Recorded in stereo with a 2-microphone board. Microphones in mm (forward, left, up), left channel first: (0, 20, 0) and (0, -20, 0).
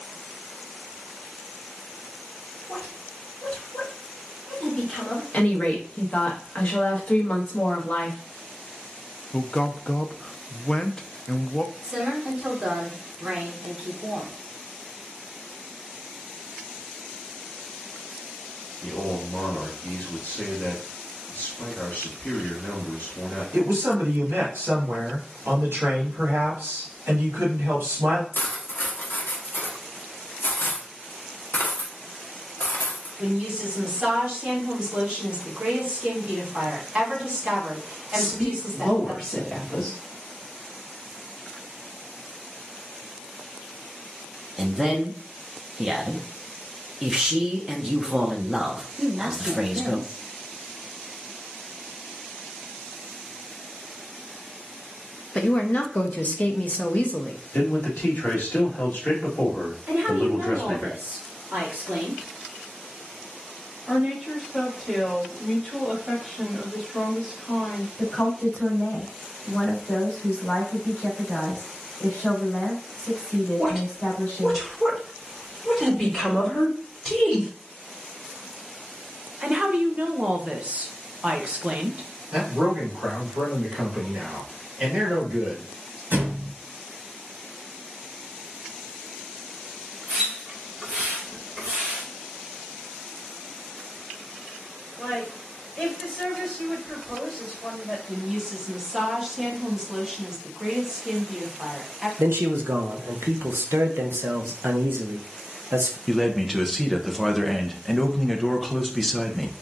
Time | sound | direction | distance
2.7 | a woman speaking | 15° left (ahead or behind) | 2.5 m
5.3 | a woman speaking | 35° left (ahead or behind) | 1.3 m
9.3 | a man speaking | 25° left (ahead or behind) | 0.5 m
11.8 | a woman speaking | 20° right (ahead or behind) | 1.9 m
18.8 | a man speaking | 50° left (ahead or behind) | 2.5 m
23.5 | a man speaking | 80° right | 1.5 m
28.3 | cutlery clinking | 60° left (ahead or behind) | 1.0 m
33.2 | a woman speaking | 25° right (ahead or behind) | 2 m
38.1 | a woman speaking | 10° left (ahead or behind) | 1.8 m
44.6 | a man speaking | 20° right (ahead or behind) | 0.9 m
49.0 | a woman speaking | 20° right (ahead or behind) | 0.7 m
55.4 | a woman speaking | 40° left (ahead or behind) | 0.7 m
57.5 | a man speaking | 45° left (ahead or behind) | 1.6 m
59.9 | a woman speaking | 55° right (ahead or behind) | 1.9 m
63.9 | a woman speaking | 5° right (ahead or behind) | 2.5 m
68.0 | a woman speaking | 35° left (ahead or behind) | 3 m
73.6 | a woman speaking | centre (ahead or behind) | 3 m
79.4 | a woman speaking | 35° right (ahead or behind) | 0.8 m
82.3 | a man speaking | 15° right (ahead or behind) | 3 m
86.1 | a thud | 55° right (ahead or behind) | 1.5 m
90.1 | a splash | 30° right (ahead or behind) | 1.6 m
95.0 | a woman speaking | 15° left (ahead or behind) | 3 m
98.1 | a woman speaking | 15° right (ahead or behind) | 1.5 m
102.2 | a man speaking | 65° right (ahead or behind) | 0.7 m
106.1 | a man speaking | 5° left (ahead or behind) | 0.8 m